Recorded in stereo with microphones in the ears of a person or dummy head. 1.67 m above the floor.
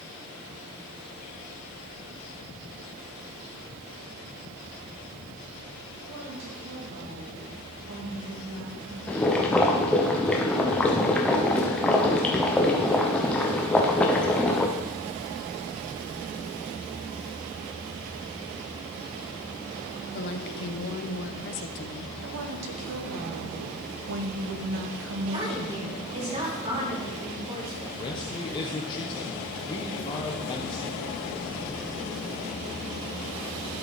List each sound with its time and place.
6.0 s a woman speaking: 85° right, 2 m; by 9.0 s 80° right, 5.5 m
9.1 s boiling: 5° left (ahead or behind), 1.0 m
20.1 s a woman speaking: 60° left (ahead or behind), 1.0 m
22.2 s a woman speaking: 65° right (ahead or behind), 1.3 m
25.3 s a woman speaking: 25° right (ahead or behind), 3 m
28.0 s a man speaking: 25° left (ahead or behind), 1.1 m